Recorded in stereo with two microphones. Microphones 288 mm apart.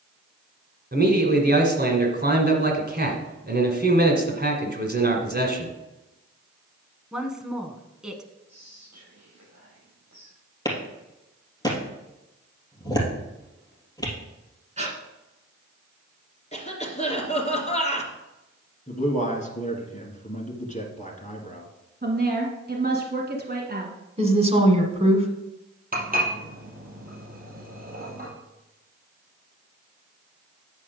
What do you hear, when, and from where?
0.9 s a man speaking: 35° right (ahead or behind), 1.8 m
7.1 s a woman speaking: centre (ahead or behind), 1.3 m
8.5 s whispering: 70° right (ahead or behind), 4.5 m
10.7 s a clap: 15° left (ahead or behind), 3 m
14.8 s breathing: 25° right (ahead or behind), 2 m
16.5 s a cough: 25° left (ahead or behind), 3 m
18.9 s a man speaking: 30° left (ahead or behind), 1.9 m
22.0 s a woman speaking: 35° right (ahead or behind), 1.5 m
24.2 s a woman speaking: 25° right (ahead or behind), 1.7 m
25.9 s dishes clattering: 30° right (ahead or behind), 3 m